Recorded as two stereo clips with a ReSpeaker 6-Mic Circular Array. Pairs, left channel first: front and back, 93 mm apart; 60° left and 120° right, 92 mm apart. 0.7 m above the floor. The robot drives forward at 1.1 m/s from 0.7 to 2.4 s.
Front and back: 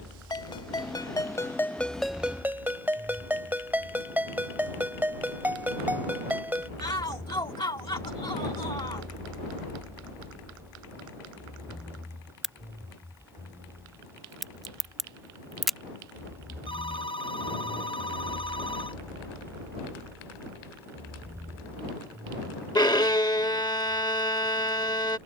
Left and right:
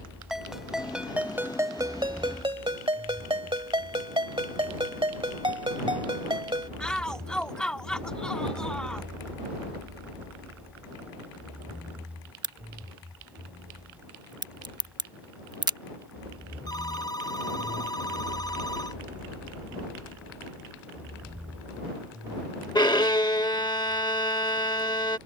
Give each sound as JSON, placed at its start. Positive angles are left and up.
{"t": 0.3, "sound": "a ringtone", "azimuth_deg": -35}
{"t": 6.8, "sound": "a shout", "azimuth_deg": -20}
{"t": 12.4, "sound": "a crack", "azimuth_deg": -90}
{"t": 16.7, "sound": "a phone ringing", "azimuth_deg": 15}
{"t": 22.8, "sound": "a violin", "azimuth_deg": 30}